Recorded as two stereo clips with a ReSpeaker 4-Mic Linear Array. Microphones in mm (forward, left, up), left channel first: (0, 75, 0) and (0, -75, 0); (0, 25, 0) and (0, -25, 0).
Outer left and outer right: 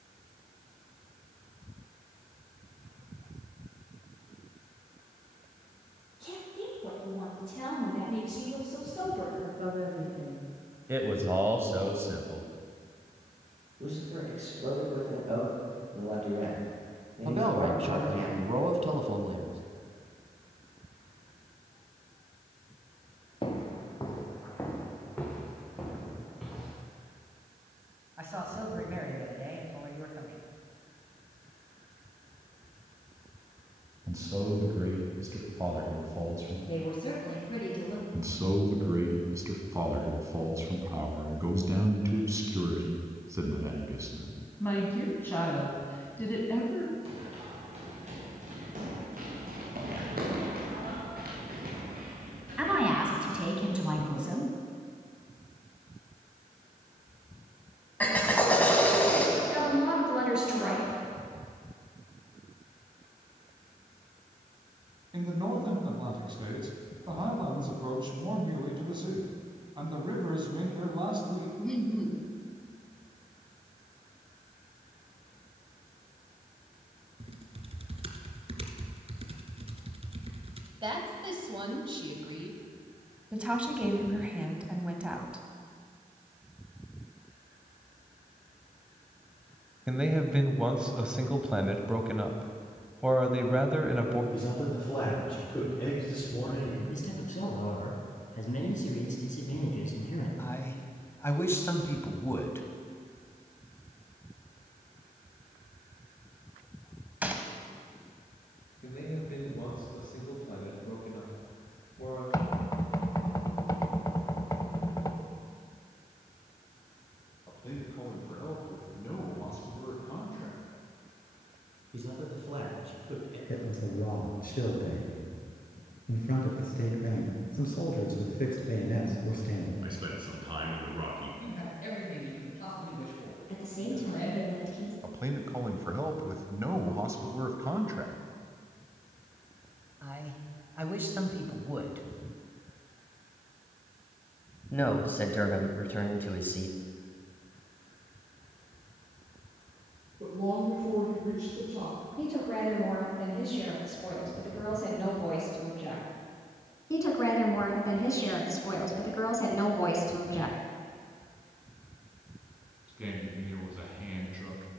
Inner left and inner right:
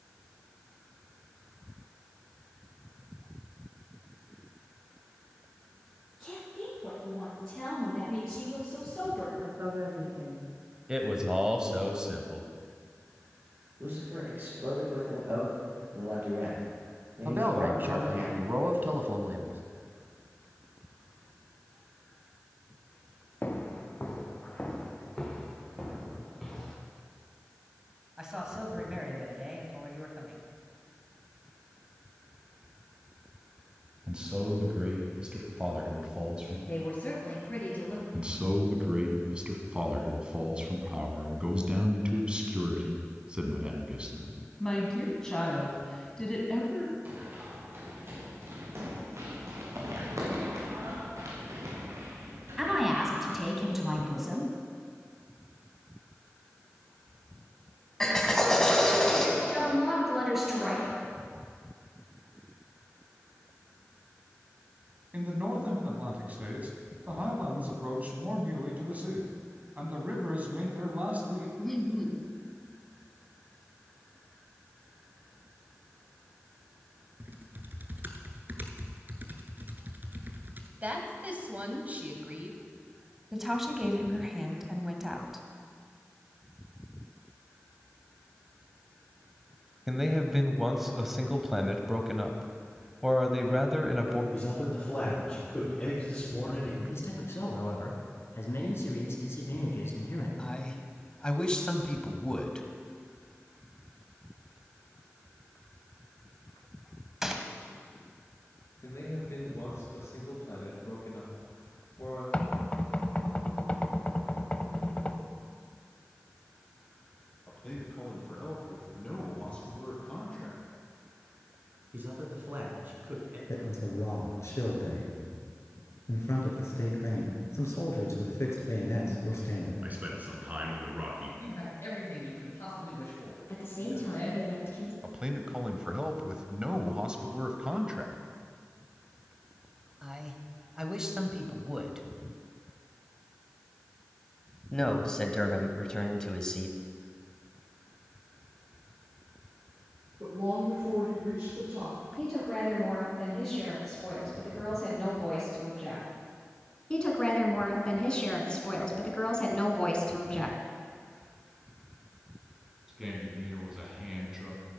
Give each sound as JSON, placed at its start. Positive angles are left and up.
{"t": 6.2, "sound": "a woman speaking", "side_deg": 5, "distance_m": 4.0}
{"t": 9.4, "sound": "a woman speaking", "side_deg": -65, "distance_m": 3.0}
{"t": 10.9, "sound": "a man speaking", "side_deg": -15, "distance_m": 1.2}
{"t": 13.8, "sound": "a man speaking", "side_deg": -45, "distance_m": 5.5}
{"t": 17.2, "sound": "a man speaking", "side_deg": -45, "distance_m": 1.4}
{"t": 23.4, "sound": "footsteps", "side_deg": 35, "distance_m": 1.9}
{"t": 28.2, "sound": "a man speaking", "side_deg": -15, "distance_m": 1.9}
{"t": 34.1, "sound": "a man speaking", "side_deg": -20, "distance_m": 1.7}
{"t": 36.7, "sound": "a woman speaking", "side_deg": 35, "distance_m": 3.5}
{"t": 38.1, "sound": "a man speaking", "side_deg": -20, "distance_m": 1.9}
{"t": 44.6, "sound": "a woman speaking", "side_deg": 15, "distance_m": 1.7}
{"t": 47.0, "sound": "running footsteps", "side_deg": -40, "distance_m": 5.0}
{"t": 52.6, "sound": "a woman speaking", "side_deg": -5, "distance_m": 1.6}
{"t": 58.0, "sound": "a drill", "side_deg": 10, "distance_m": 1.9}
{"t": 59.4, "sound": "a woman speaking", "side_deg": -5, "distance_m": 3.5}
{"t": 65.1, "sound": "a man speaking", "side_deg": -30, "distance_m": 2.5}
{"t": 71.6, "sound": "laughter", "side_deg": 5, "distance_m": 1.7}
{"t": 77.2, "sound": "typing on a keyboard", "side_deg": -45, "distance_m": 1.0}
{"t": 80.8, "sound": "a woman speaking", "side_deg": -35, "distance_m": 1.6}
{"t": 83.3, "sound": "a woman speaking", "side_deg": -10, "distance_m": 1.5}
{"t": 89.9, "sound": "a man speaking", "side_deg": -5, "distance_m": 1.0}
{"t": 94.3, "sound": "a man speaking", "side_deg": 15, "distance_m": 5.5}
{"t": 96.9, "sound": "a man speaking", "side_deg": 60, "distance_m": 3.0}
{"t": 100.4, "sound": "a man speaking", "side_deg": 15, "distance_m": 1.2}
{"t": 107.2, "sound": "a gunshot", "side_deg": -10, "distance_m": 1.1}
{"t": 108.8, "sound": "a man speaking", "side_deg": 65, "distance_m": 4.0}
{"t": 112.3, "sound": "knocking", "side_deg": 25, "distance_m": 0.7}
{"t": 117.5, "sound": "a man speaking", "side_deg": 20, "distance_m": 5.0}
{"t": 121.9, "sound": "a man speaking", "side_deg": -45, "distance_m": 3.0}
{"t": 123.5, "sound": "a man speaking", "side_deg": 70, "distance_m": 3.5}
{"t": 129.8, "sound": "a man speaking", "side_deg": -35, "distance_m": 2.5}
{"t": 131.4, "sound": "a man speaking", "side_deg": 65, "distance_m": 4.5}
{"t": 133.5, "sound": "a woman speaking", "side_deg": 50, "distance_m": 3.0}
{"t": 135.0, "sound": "a man speaking", "side_deg": -20, "distance_m": 1.1}
{"t": 140.0, "sound": "a man speaking", "side_deg": -15, "distance_m": 1.2}
{"t": 144.7, "sound": "a man speaking", "side_deg": 15, "distance_m": 1.2}
{"t": 150.2, "sound": "a woman speaking", "side_deg": -50, "distance_m": 5.5}
{"t": 152.2, "sound": "a woman speaking", "side_deg": 5, "distance_m": 4.5}
{"t": 156.9, "sound": "a woman speaking", "side_deg": 20, "distance_m": 2.0}
{"t": 162.9, "sound": "a man speaking", "side_deg": -10, "distance_m": 3.0}